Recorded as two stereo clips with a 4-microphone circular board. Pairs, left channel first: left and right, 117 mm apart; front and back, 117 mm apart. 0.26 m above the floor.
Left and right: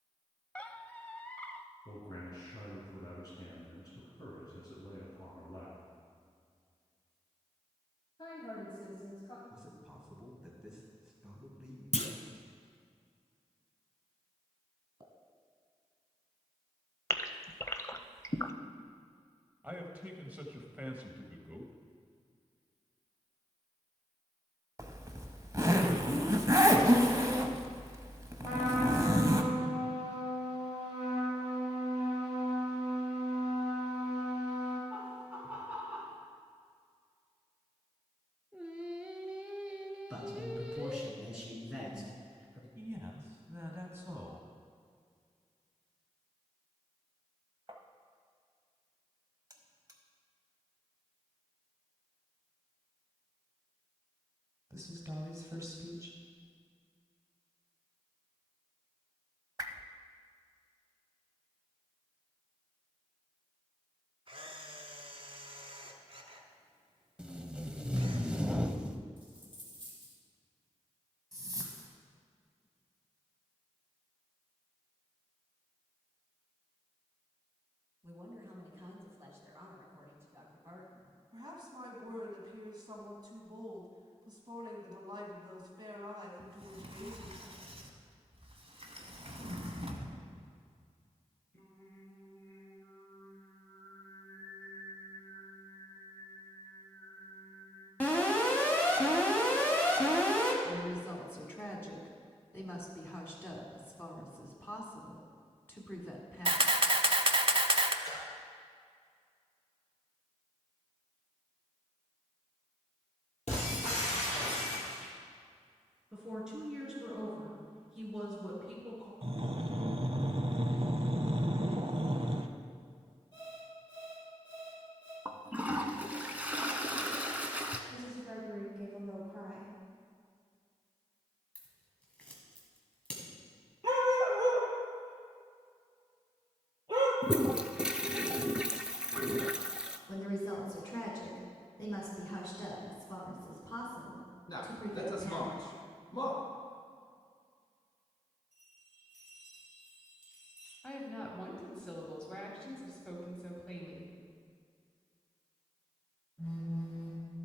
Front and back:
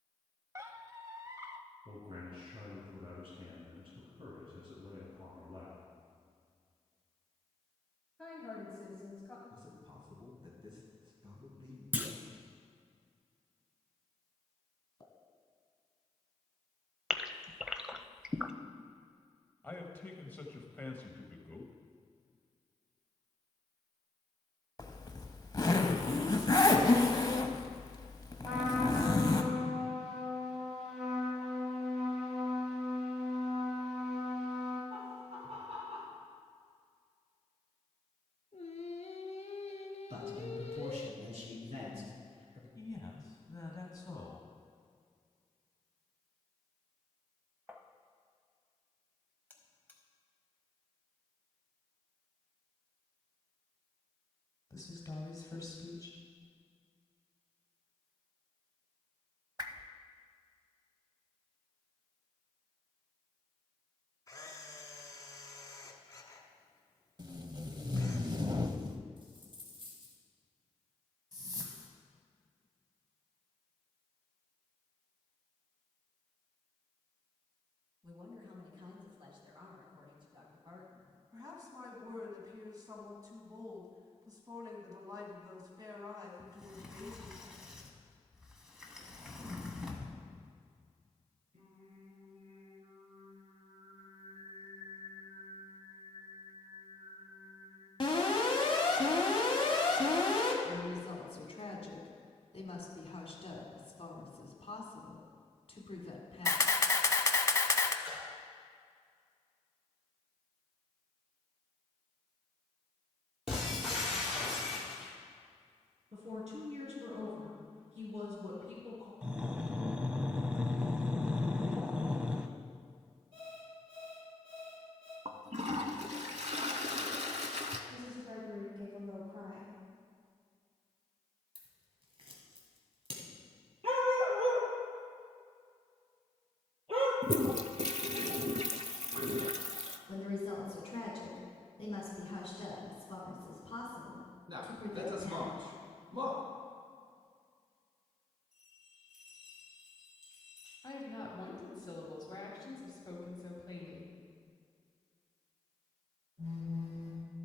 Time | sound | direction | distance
0.6 | a squeak | 155° left | 0.6 m
1.9 | a man speaking | 140° left | 3.5 m
8.2 | a woman speaking | 80° left | 1.8 m
9.5 | a man speaking | 170° right | 2 m
11.9 | a clunk | 105° left | 0.8 m
15.0 | a pop | 50° right | 1.3 m
17.1 | a gasp | 105° left | 0.6 m
19.6 | a man speaking | 40° right | 1.1 m
24.8 | a zipper | 40° right | 0.8 m
28.4 | a trumpet | 95° left | 4 m
34.9 | laughter | 165° right | 2.5 m
38.5 | singing | 10° right | 0.8 m
40.1 | a man speaking | 175° right | 2.5 m
42.8 | a man speaking | 35° right | 1.8 m
47.7 | tapping | 110° right | 0.8 m
49.5 | a buzzer | 60° right | 1.2 m
54.7 | a woman speaking | 40° right | 1.7 m
59.6 | a whoosh | 135° right | 0.6 m
64.3 | a camera shutter | 60° right | 1.0 m
67.2 | tape being pulled | 165° right | 0.5 m
69.2 | a dropped coin | 135° right | 4 m
71.3 | a whoosh | 140° right | 1.2 m
78.0 | a woman speaking | 150° right | 2.5 m
81.3 | a woman speaking | 130° right | 2 m
86.4 | a sliding door | 95° right | 1.1 m
91.5 | singing | 155° left | 2.5 m
98.0 | an alarm | 20° left | 1.5 m
100.6 | a woman speaking | 20° left | 1.8 m
106.5 | a camera shutter | 60° right | 0.6 m
108.0 | a splash | 120° right | 4.5 m
113.5 | breaking glass | 95° left | 3.5 m
116.1 | a woman speaking | 175° right | 3.5 m
119.2 | breathing | 100° right | 0.6 m
123.3 | an alarm clock | 140° left | 4 m
125.2 | a toilet flushing | 165° right | 0.8 m
127.9 | a woman speaking | 170° right | 2.0 m
131.6 | scissors | 165° left | 1.8 m
133.8 | a dog barking | 145° right | 1.9 m
137.2 | a toilet flushing | 175° right | 0.6 m
140.1 | a woman speaking | 30° left | 2.5 m
144.5 | a man speaking | 140° left | 2.5 m
148.5 | a bell | 100° left | 4.5 m
150.8 | a woman speaking | 10° left | 1.8 m
156.4 | a phone buzzing | 165° left | 3.5 m